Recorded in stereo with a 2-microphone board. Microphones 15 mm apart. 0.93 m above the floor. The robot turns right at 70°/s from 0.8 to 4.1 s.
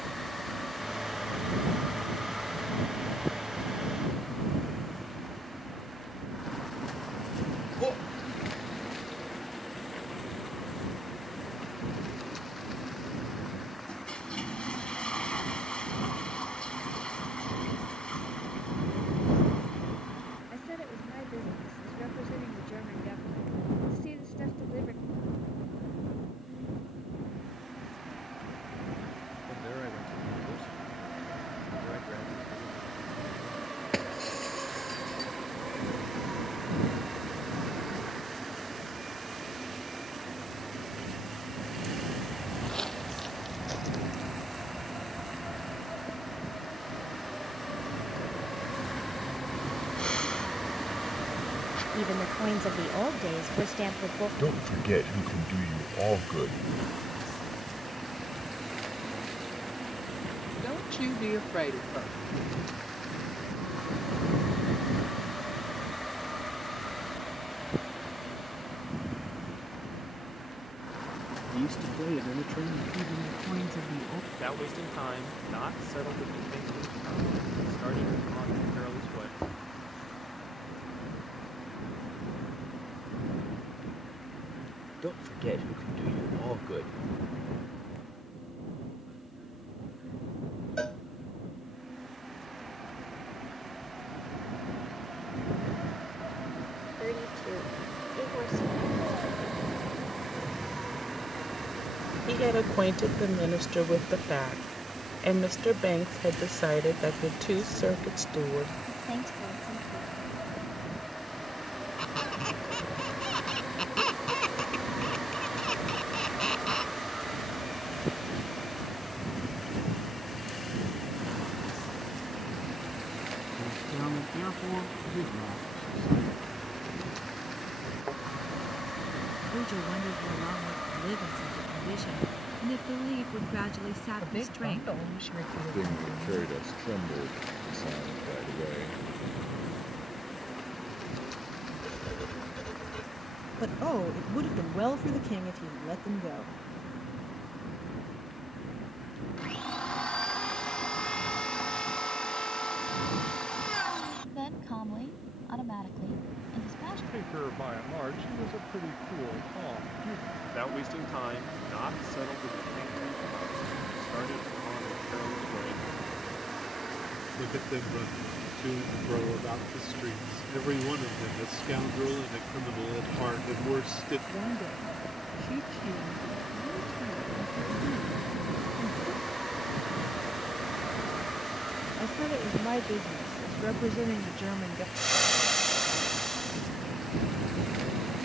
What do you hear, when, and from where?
7.8 s a shout: 55° left (ahead or behind)
13.9 s a toilet flushing: 80° left
20.5 s a woman speaking: 50° left (ahead or behind)
29.5 s a man speaking: 60° left (ahead or behind)
33.9 s breaking glass: 10° left (ahead or behind)
42.3 s footsteps: 55° left (ahead or behind); by 45.9 s 35° right (ahead or behind)
48.8 s breathing: 55° left (ahead or behind)
51.9 s a woman speaking: 40° right (ahead or behind)
54.4 s a man speaking: 50° left (ahead or behind)
60.6 s a woman speaking: 75° left (ahead or behind)
71.5 s a man speaking: 45° left (ahead or behind)
72.9 s a woman speaking: 5° right (ahead or behind)
74.3 s a man speaking: 15° left (ahead or behind)
79.4 s knocking: 65° left (ahead or behind)
85.0 s a man speaking: 10° left (ahead or behind)
90.8 s a cowbell: 55° left (ahead or behind)
97.0 s a woman speaking: 20° left (ahead or behind)
98.5 s an explosion: 5° right (ahead or behind)
102.3 s a woman speaking: 20° right (ahead or behind)
108.9 s a woman speaking: 10° left (ahead or behind)
112.0 s a squeak: 45° left (ahead or behind)
123.6 s a man speaking: 50° left (ahead or behind)
128.1 s a thud: 55° right (ahead or behind)
129.5 s a woman speaking: centre (ahead or behind)
134.2 s a woman speaking: 65° left (ahead or behind)
135.5 s a man speaking: 35° left (ahead or behind)
141.8 s writing: 40° left (ahead or behind)
143.6 s a woman speaking: 10° right (ahead or behind)
149.4 s a blender: 80° left
154.3 s a woman speaking: 65° left (ahead or behind)
157.1 s a man speaking: 40° right (ahead or behind)
160.4 s a man speaking: 25° left (ahead or behind)
167.4 s a man speaking: 75° right (ahead or behind)
174.3 s a woman speaking: 10° right (ahead or behind)
182.0 s a woman speaking: 25° right (ahead or behind)
184.9 s frying: 30° left (ahead or behind)